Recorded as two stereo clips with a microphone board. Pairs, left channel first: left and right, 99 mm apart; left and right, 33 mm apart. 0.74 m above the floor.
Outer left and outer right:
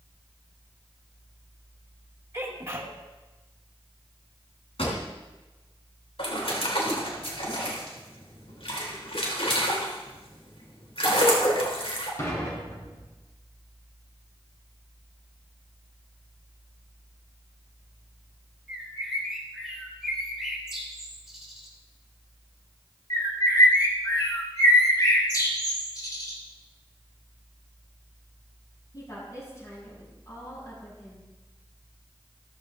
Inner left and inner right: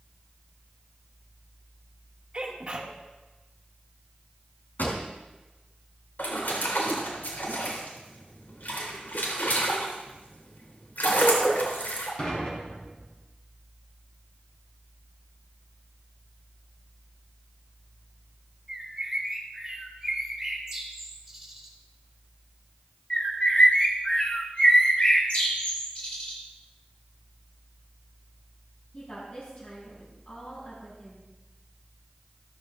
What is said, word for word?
He thought this time it was all up with him.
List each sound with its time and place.
2.3 s a sneeze: 25° right (ahead or behind), 3 m
4.8 s a pop: 75° left (ahead or behind), 3.5 m
6.2 s a splash: 70° left (ahead or behind), 3.5 m
12.2 s dishes clattering: 30° left (ahead or behind), 5 m
18.7 s a bird: 5° right (ahead or behind), 3 m
23.1 s a bird: 40° left (ahead or behind), 3 m
28.9 s a woman speaking: 40° left (ahead or behind), 6.5 m